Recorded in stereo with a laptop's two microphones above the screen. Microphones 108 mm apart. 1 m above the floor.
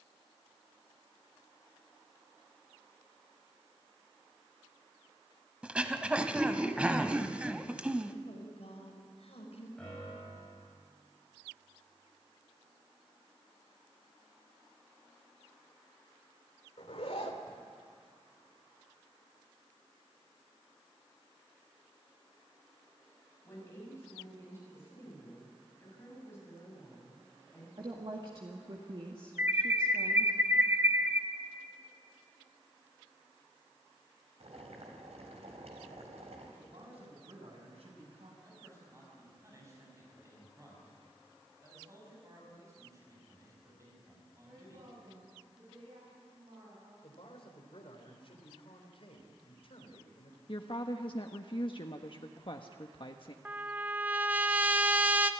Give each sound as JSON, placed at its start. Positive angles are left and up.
{"t": 5.6, "sound": "throat clearing", "side_deg": -10, "distance_m": 0.9}
{"t": 8.3, "sound": "a woman speaking", "side_deg": 75, "distance_m": 5.0}
{"t": 9.8, "sound": "a piano", "side_deg": 10, "distance_m": 7.0}
{"t": 16.8, "sound": "a zipper", "side_deg": 70, "distance_m": 2.5}
{"t": 23.4, "sound": "a woman speaking", "side_deg": 25, "distance_m": 7.0}
{"t": 27.8, "sound": "a woman speaking", "side_deg": -50, "distance_m": 2.0}
{"t": 29.4, "sound": "an alarm", "side_deg": -25, "distance_m": 2.5}
{"t": 34.4, "sound": "boiling", "side_deg": -75, "distance_m": 4.0}
{"t": 36.6, "sound": "a man speaking", "side_deg": -65, "distance_m": 7.0}
{"t": 38.4, "sound": "a man speaking", "side_deg": -30, "distance_m": 6.5}
{"t": 44.4, "sound": "a woman speaking", "side_deg": -85, "distance_m": 6.5}
{"t": 47.0, "sound": "a man speaking", "side_deg": 60, "distance_m": 3.0}
{"t": 50.5, "sound": "a woman speaking", "side_deg": 50, "distance_m": 1.1}
{"t": 53.5, "sound": "a trumpet", "side_deg": -15, "distance_m": 0.8}